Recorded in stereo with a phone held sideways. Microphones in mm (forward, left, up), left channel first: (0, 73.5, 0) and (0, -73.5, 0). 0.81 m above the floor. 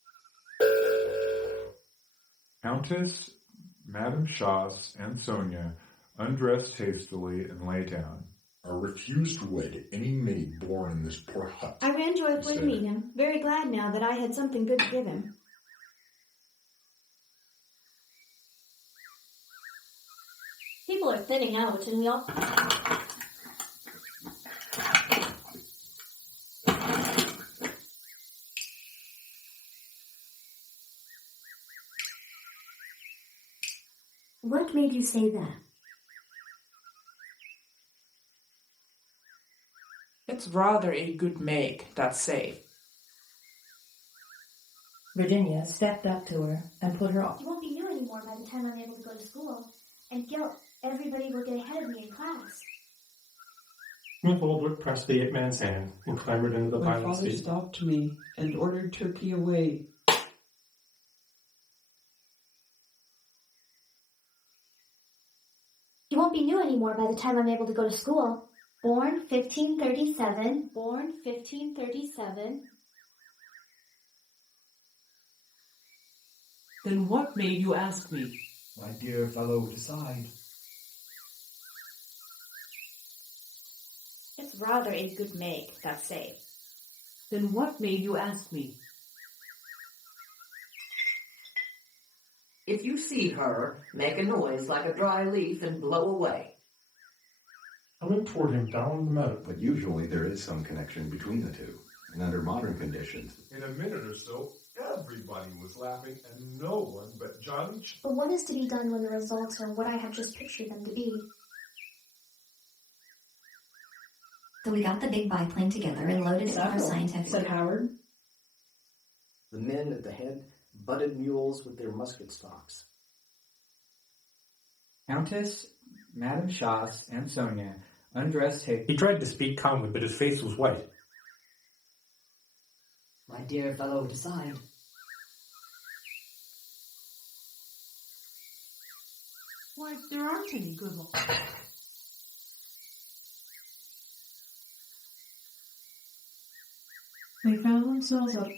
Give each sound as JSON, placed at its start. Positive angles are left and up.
{"t": 0.6, "sound": "an alarm", "side_deg": 10, "distance_m": 1.7}
{"t": 2.6, "sound": "a man speaking", "side_deg": 10, "distance_m": 0.5}
{"t": 8.6, "sound": "a man speaking", "side_deg": 35, "distance_m": 0.8}
{"t": 11.8, "sound": "a woman speaking", "side_deg": 45, "distance_m": 0.6}
{"t": 14.8, "sound": "a snare drum", "side_deg": -35, "distance_m": 1.5}
{"t": 20.9, "sound": "a woman speaking", "side_deg": -35, "distance_m": 0.9}
{"t": 22.3, "sound": "crumpling", "side_deg": -40, "distance_m": 0.5}
{"t": 28.6, "sound": "dripping", "side_deg": 70, "distance_m": 0.7}
{"t": 34.4, "sound": "a woman speaking", "side_deg": 15, "distance_m": 0.9}
{"t": 40.3, "sound": "a woman speaking", "side_deg": 0, "distance_m": 0.6}
{"t": 45.1, "sound": "a woman speaking", "side_deg": 45, "distance_m": 0.7}
{"t": 47.4, "sound": "a woman speaking", "side_deg": -45, "distance_m": 1.2}
{"t": 54.2, "sound": "a man speaking", "side_deg": -60, "distance_m": 1.1}
{"t": 56.8, "sound": "a woman speaking", "side_deg": -40, "distance_m": 1.2}
{"t": 60.1, "sound": "a snare drum", "side_deg": 40, "distance_m": 0.6}
{"t": 66.1, "sound": "a woman speaking", "side_deg": -30, "distance_m": 0.6}
{"t": 68.8, "sound": "a woman speaking", "side_deg": -10, "distance_m": 1.3}
{"t": 70.8, "sound": "a woman speaking", "side_deg": 40, "distance_m": 0.5}
{"t": 76.8, "sound": "a woman speaking", "side_deg": -40, "distance_m": 0.6}
{"t": 78.8, "sound": "a man speaking", "side_deg": 45, "distance_m": 0.7}
{"t": 84.4, "sound": "a woman speaking", "side_deg": 50, "distance_m": 0.5}
{"t": 87.3, "sound": "a woman speaking", "side_deg": -30, "distance_m": 0.7}
{"t": 90.8, "sound": "a clink", "side_deg": -45, "distance_m": 1.1}
{"t": 92.7, "sound": "a woman speaking", "side_deg": -70, "distance_m": 0.8}
{"t": 98.0, "sound": "a man speaking", "side_deg": -35, "distance_m": 1.3}
{"t": 99.4, "sound": "a man speaking", "side_deg": 0, "distance_m": 0.9}
{"t": 103.5, "sound": "a man speaking", "side_deg": -20, "distance_m": 1.4}
{"t": 108.0, "sound": "a woman speaking", "side_deg": 20, "distance_m": 0.8}
{"t": 114.6, "sound": "a woman speaking", "side_deg": 0, "distance_m": 1.3}
{"t": 116.5, "sound": "a woman speaking", "side_deg": -35, "distance_m": 0.8}
{"t": 119.5, "sound": "a man speaking", "side_deg": 20, "distance_m": 0.6}
{"t": 125.1, "sound": "a man speaking", "side_deg": -40, "distance_m": 0.6}
{"t": 128.9, "sound": "a man speaking", "side_deg": 20, "distance_m": 0.6}
{"t": 133.3, "sound": "a man speaking", "side_deg": 30, "distance_m": 0.7}
{"t": 139.8, "sound": "a woman speaking", "side_deg": -25, "distance_m": 0.5}
{"t": 141.1, "sound": "dishes clattering", "side_deg": 35, "distance_m": 0.8}
{"t": 147.4, "sound": "a woman speaking", "side_deg": 25, "distance_m": 1.5}